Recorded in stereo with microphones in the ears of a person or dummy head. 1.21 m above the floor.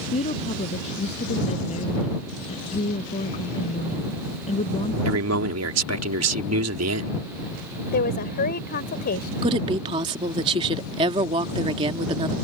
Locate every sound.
0.1 s a woman speaking: 25° left (ahead or behind)
5.0 s a man speaking: 75° right (ahead or behind)
7.9 s a woman speaking: 40° left (ahead or behind)
9.4 s a woman speaking: 30° right (ahead or behind)